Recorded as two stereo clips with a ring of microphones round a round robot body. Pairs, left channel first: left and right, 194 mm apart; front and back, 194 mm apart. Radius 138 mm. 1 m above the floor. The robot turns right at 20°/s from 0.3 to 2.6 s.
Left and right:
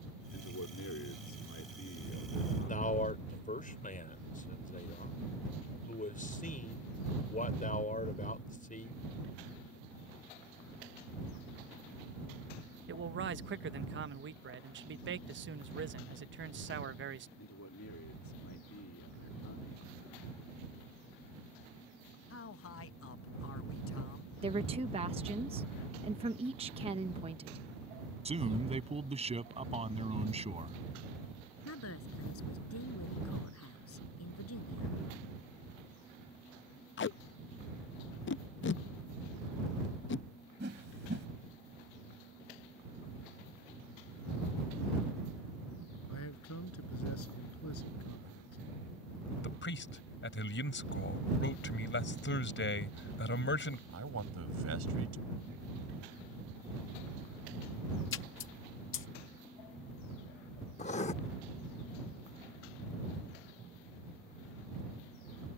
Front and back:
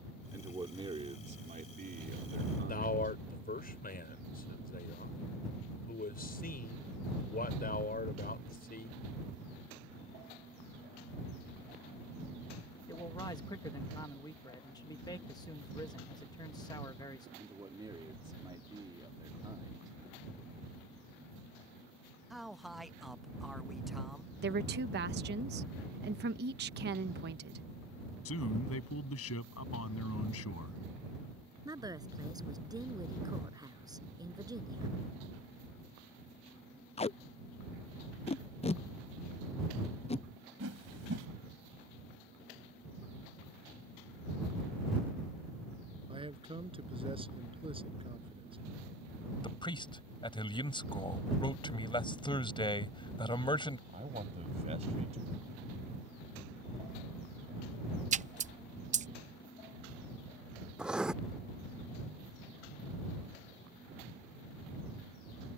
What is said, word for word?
into what myriads might be. Thou art the first man, said Zadok, who has seen what thou art about to see. It will rise quicker than common wheat bread, and should be baked as soon as risen, as it turns sour very soon. Into what myriads might be of their kind. How high up are we, Tom? There were two bastions, and from each cannon pointed. Soon they pulled the ship up on their own shore. My birthplace was Dinwiddie Courthouse in Virginia. I have come to possess an implicit confidence. The priest at Ilyinskoe wrote to me last Thursday that a merchant... I want the vestry to...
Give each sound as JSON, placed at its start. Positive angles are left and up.
{"t": 0.3, "sound": "a man speaking", "azimuth_deg": 105}
{"t": 2.7, "sound": "a man speaking", "azimuth_deg": 40}
{"t": 12.9, "sound": "a man speaking", "azimuth_deg": -75}
{"t": 17.4, "sound": "a man speaking", "azimuth_deg": 110}
{"t": 22.3, "sound": "a man speaking", "azimuth_deg": 90}
{"t": 24.4, "sound": "a woman speaking", "azimuth_deg": -150}
{"t": 28.2, "sound": "a man speaking", "azimuth_deg": -30}
{"t": 31.6, "sound": "a woman speaking", "azimuth_deg": 110}
{"t": 37.0, "sound": "tape being pulled", "azimuth_deg": 60}
{"t": 40.6, "sound": "a whoosh", "azimuth_deg": -145}
{"t": 46.1, "sound": "a man speaking", "azimuth_deg": 115}
{"t": 49.4, "sound": "a man speaking", "azimuth_deg": 65}
{"t": 53.9, "sound": "a man speaking", "azimuth_deg": -110}
{"t": 58.1, "sound": "a splash", "azimuth_deg": 125}
{"t": 60.8, "sound": "writing", "azimuth_deg": 95}